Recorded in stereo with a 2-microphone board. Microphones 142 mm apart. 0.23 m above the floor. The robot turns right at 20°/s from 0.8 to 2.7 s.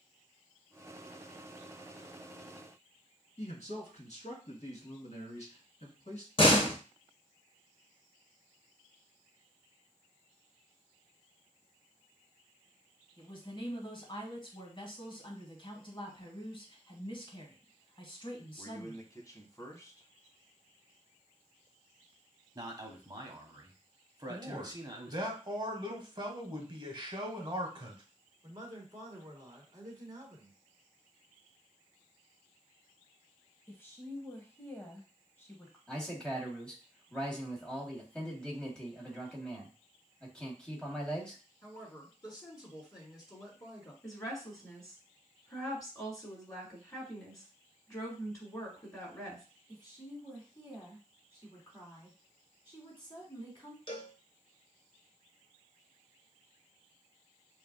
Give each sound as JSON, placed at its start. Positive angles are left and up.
{"t": 3.4, "sound": "a man speaking", "side_deg": 55, "distance_m": 2.5}
{"t": 6.4, "sound": "a door slam", "side_deg": 45, "distance_m": 1.3}
{"t": 13.2, "sound": "a woman speaking", "side_deg": 40, "distance_m": 1.6}
{"t": 18.6, "sound": "a man speaking", "side_deg": 25, "distance_m": 1.3}
{"t": 22.6, "sound": "a man speaking", "side_deg": -30, "distance_m": 1.1}
{"t": 24.3, "sound": "a man speaking", "side_deg": -35, "distance_m": 1.3}
{"t": 28.4, "sound": "a man speaking", "side_deg": -30, "distance_m": 2.0}
{"t": 33.7, "sound": "a woman speaking", "side_deg": 20, "distance_m": 1.0}
{"t": 35.9, "sound": "a man speaking", "side_deg": 10, "distance_m": 1.6}
{"t": 41.6, "sound": "a woman speaking", "side_deg": 30, "distance_m": 3.0}
{"t": 44.0, "sound": "a woman speaking", "side_deg": 25, "distance_m": 3.5}
{"t": 49.7, "sound": "a woman speaking", "side_deg": 40, "distance_m": 2.5}
{"t": 53.9, "sound": "a cowbell", "side_deg": 40, "distance_m": 1.0}